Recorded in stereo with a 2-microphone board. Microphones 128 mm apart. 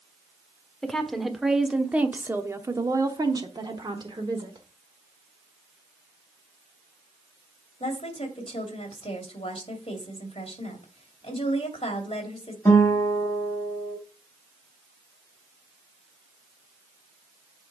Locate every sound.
0.8 s a woman speaking: 5° left (ahead or behind), 1.3 m; by 4.7 s 35° right (ahead or behind), 1.4 m
7.8 s a woman speaking: 50° left (ahead or behind), 2.5 m
12.7 s a guitar: 20° left (ahead or behind), 4 m